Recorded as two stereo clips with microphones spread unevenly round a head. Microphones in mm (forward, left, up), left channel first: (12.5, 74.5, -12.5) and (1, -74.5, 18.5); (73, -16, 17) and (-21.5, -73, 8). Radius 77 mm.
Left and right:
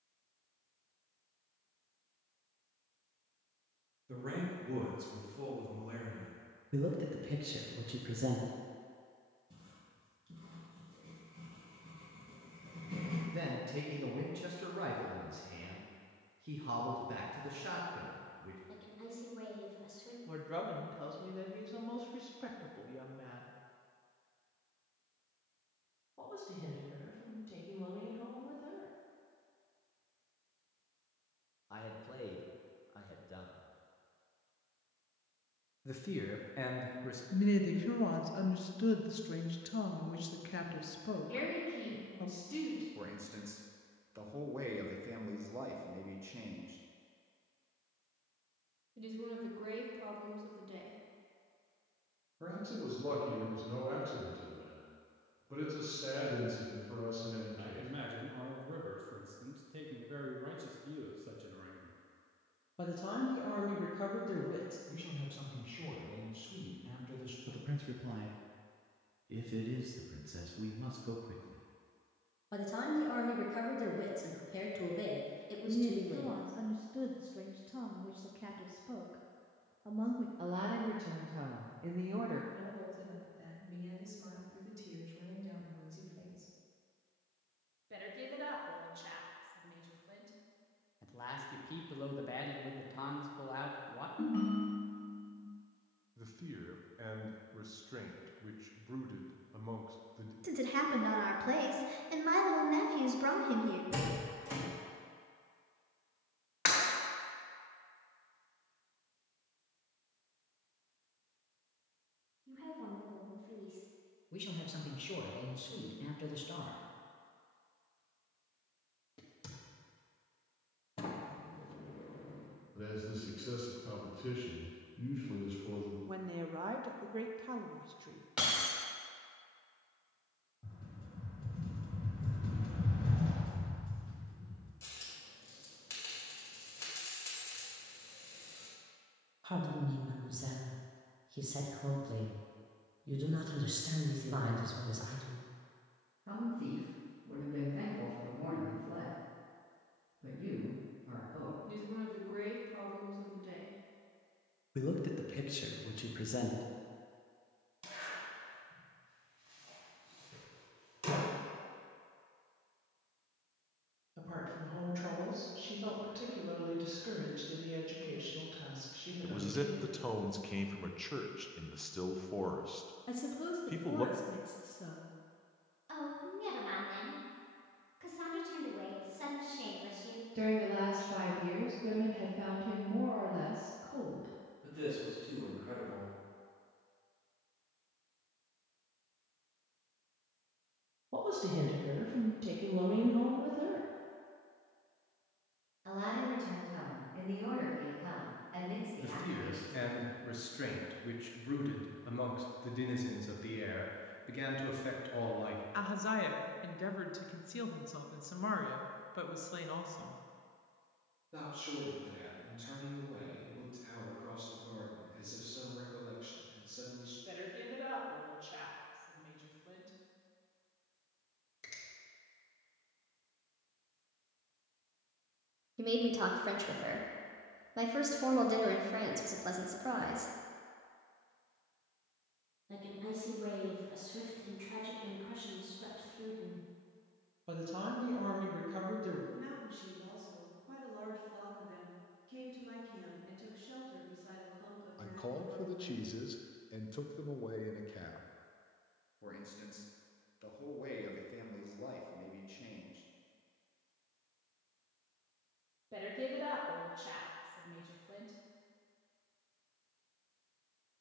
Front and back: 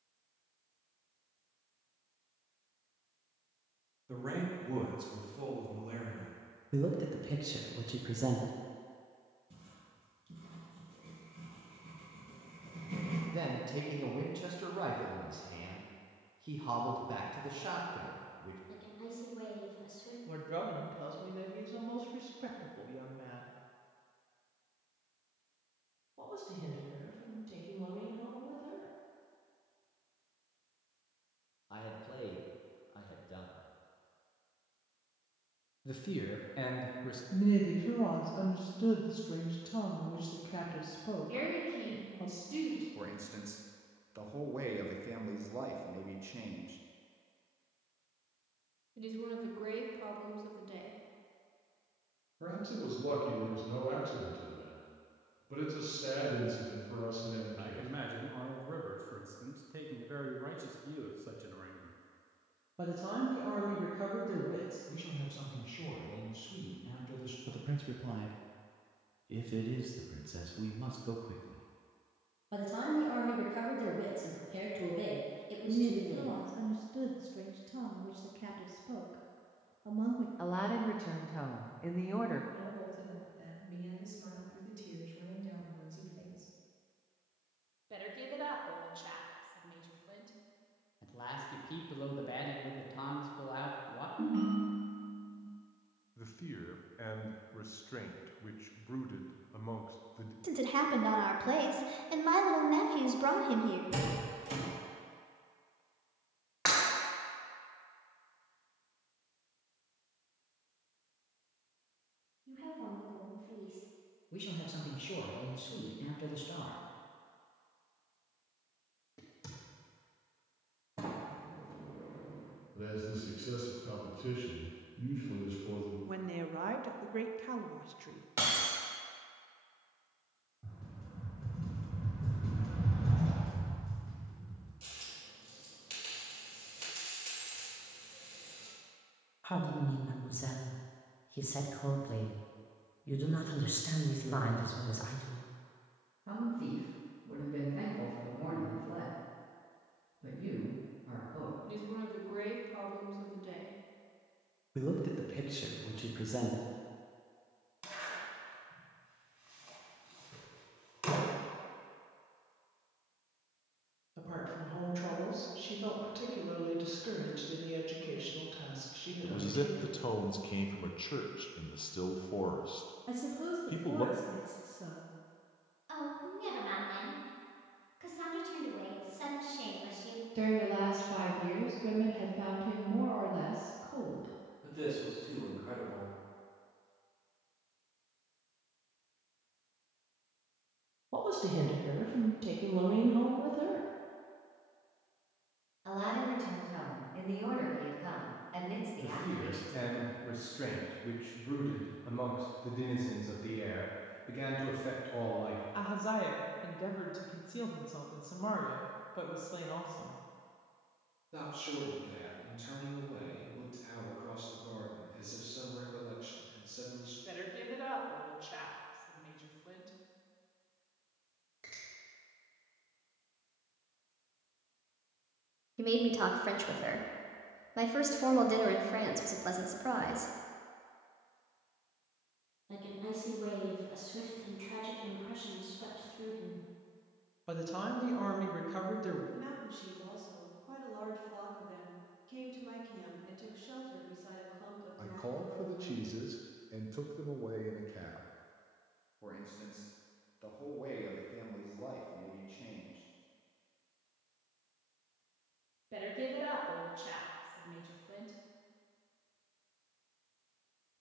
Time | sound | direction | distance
4.1 | a man speaking | 80° right | 1.7 m
6.7 | a man speaking | 95° right | 0.7 m
9.5 | writing | 130° right | 2.5 m
13.3 | a man speaking | 100° right | 0.9 m
18.7 | a woman speaking | 10° right | 1.5 m
20.3 | a woman speaking | 175° right | 0.8 m
26.2 | a woman speaking | 165° left | 1.6 m
31.7 | a man speaking | 15° left | 0.9 m
35.9 | a man speaking | 10° left | 0.7 m
37.3 | a woman speaking | 85° left | 0.7 m
41.3 | a woman speaking | 170° left | 1.4 m
43.0 | a man speaking | 100° right | 0.7 m
49.0 | a woman speaking | 125° right | 0.9 m
52.4 | a man speaking | 165° right | 1.6 m
57.6 | a man speaking | 85° right | 0.7 m
62.8 | a woman speaking | 145° left | 0.6 m
64.9 | a man speaking | 15° right | 1.5 m
67.5 | a man speaking | 115° right | 0.6 m
72.5 | a woman speaking | 155° left | 1.2 m
75.7 | a woman speaking | 165° right | 0.5 m
80.4 | a woman speaking | 50° right | 0.5 m
82.5 | a woman speaking | 165° right | 1.8 m
87.9 | a woman speaking | 105° right | 1.2 m
91.0 | a man speaking | 15° left | 0.8 m
94.2 | a ringtone | 160° left | 0.9 m
96.2 | a man speaking | 30° right | 0.7 m
100.4 | a woman speaking | 110° right | 0.7 m
103.9 | a door slam | 155° right | 1.7 m
106.7 | breaking glass | 110° left | 1.7 m
112.5 | a woman speaking | 165° right | 2.5 m
114.3 | a man speaking | 45° left | 1.2 m
119.2 | a crack | 35° left | 1.1 m
121.0 | a sliding door | 140° left | 0.8 m
122.8 | a man speaking | straight behind | 1.8 m
126.1 | a woman speaking | 155° right | 0.5 m
128.4 | breaking glass | 120° right | 1.4 m
130.6 | a rattle | 105° left | 1.6 m
134.8 | a dropped coin | 165° left | 1.7 m
139.4 | a woman speaking | 40° right | 1.0 m
146.3 | a man speaking | 130° right | 3 m
151.6 | a woman speaking | 125° right | 1.7 m
154.8 | a man speaking | 115° left | 0.8 m
157.8 | a zipper | 75° right | 2.5 m
164.2 | a woman speaking | 130° right | 2 m
169.2 | a man speaking | 5° right | 0.6 m
173.1 | a woman speaking | 150° left | 0.6 m
175.9 | a woman speaking | 135° right | 2 m
180.3 | a woman speaking | 125° right | 0.9 m
184.6 | a man speaking | 95° right | 2.5 m
191.1 | a woman speaking | 125° right | 0.7 m
195.8 | a woman speaking | 125° right | 1.8 m
199.0 | a man speaking | 105° left | 1.1 m
205.7 | a woman speaking | 90° left | 0.7 m
211.3 | a man speaking | 145° right | 2 m
217.2 | a woman speaking | 65° right | 1.6 m
221.6 | a finger snap | 130° left | 1.2 m
225.8 | a woman speaking | 100° right | 0.7 m
232.7 | a woman speaking | 125° right | 2.5 m
237.5 | a woman speaking | 55° right | 1.2 m
239.3 | a woman speaking | 95° right | 2 m
245.0 | a man speaking | 145° left | 0.5 m
249.2 | a man speaking | 115° left | 1.1 m
255.9 | a woman speaking | 155° right | 0.8 m